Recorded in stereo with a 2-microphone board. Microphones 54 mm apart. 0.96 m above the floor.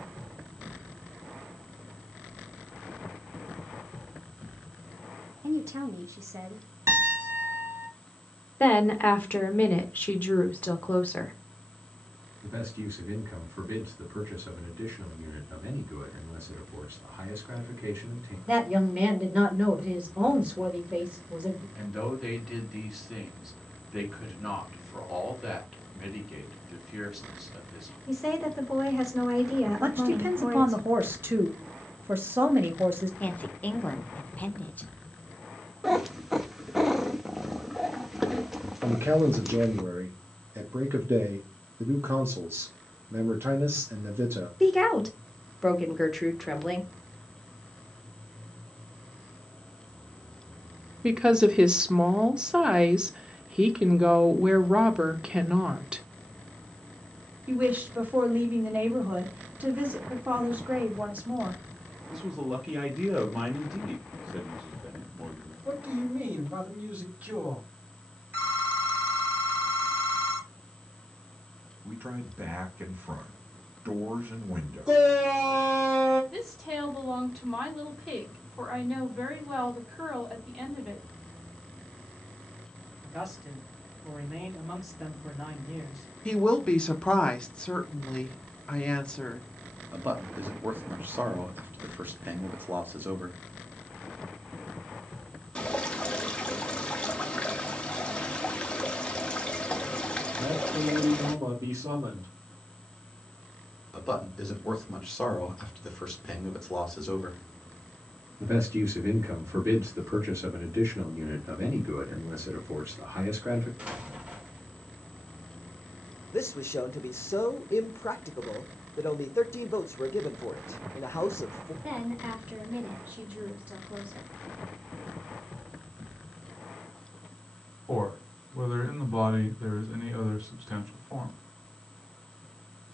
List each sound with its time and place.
5.4 s a woman speaking: 65° right (ahead or behind), 0.9 m
6.9 s a piano: 65° right (ahead or behind), 1.5 m
8.6 s a woman speaking: 30° left (ahead or behind), 0.8 m
12.4 s a man speaking: 50° right (ahead or behind), 2 m
18.5 s a woman speaking: 25° right (ahead or behind), 1.4 m
21.8 s a man speaking: 5° right (ahead or behind), 1.7 m
28.1 s a woman speaking: 5° right (ahead or behind), 2.5 m
29.8 s a woman speaking: 45° right (ahead or behind), 0.8 m
33.2 s a woman speaking: 30° left (ahead or behind), 0.5 m
35.8 s a cat meowing: 5° right (ahead or behind), 0.5 m
38.8 s a man speaking: 45° right (ahead or behind), 0.7 m
44.6 s a woman speaking: centre (ahead or behind), 0.8 m
51.0 s a woman speaking: 15° right (ahead or behind), 0.6 m
57.5 s a woman speaking: 30° right (ahead or behind), 0.9 m
62.1 s a man speaking: 10° right (ahead or behind), 0.8 m
65.7 s a man speaking: 25° right (ahead or behind), 2 m
68.3 s a phone ringing: 45° right (ahead or behind), 1.8 m
71.8 s a man speaking: 40° right (ahead or behind), 1.2 m
74.9 s a shout: 15° right (ahead or behind), 1.0 m
76.3 s a woman speaking: centre (ahead or behind), 2.5 m
83.0 s a man speaking: centre (ahead or behind), 2 m
86.2 s a woman speaking: 20° left (ahead or behind), 0.6 m
89.9 s a man speaking: 35° right (ahead or behind), 0.8 m
95.5 s dripping: 20° left (ahead or behind), 0.6 m
100.3 s a man speaking: 80° right, 1.6 m
103.9 s a man speaking: 10° left (ahead or behind), 1.4 m
108.4 s a man speaking: 65° right (ahead or behind), 1.8 m
113.8 s an explosion: 25° right (ahead or behind), 1.2 m
116.3 s a man speaking: 50° left (ahead or behind), 0.5 m
121.8 s a woman speaking: 30° right (ahead or behind), 2 m
127.9 s a man speaking: 5° right (ahead or behind), 3 m